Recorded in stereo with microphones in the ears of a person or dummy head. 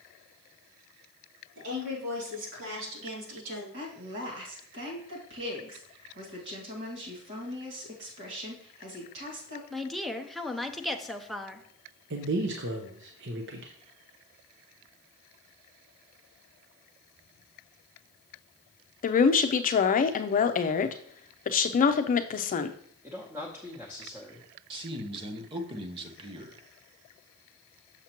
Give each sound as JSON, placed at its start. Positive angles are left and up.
{"t": 1.6, "sound": "a woman speaking", "side_deg": -65, "distance_m": 4.0}
{"t": 3.7, "sound": "a woman speaking", "side_deg": -65, "distance_m": 2.0}
{"t": 9.7, "sound": "a woman speaking", "side_deg": 0, "distance_m": 0.6}
{"t": 12.1, "sound": "a man speaking", "side_deg": -60, "distance_m": 0.7}
{"t": 19.0, "sound": "a woman speaking", "side_deg": 40, "distance_m": 0.5}
{"t": 23.0, "sound": "a man speaking", "side_deg": -10, "distance_m": 0.9}
{"t": 24.7, "sound": "a man speaking", "side_deg": -30, "distance_m": 0.9}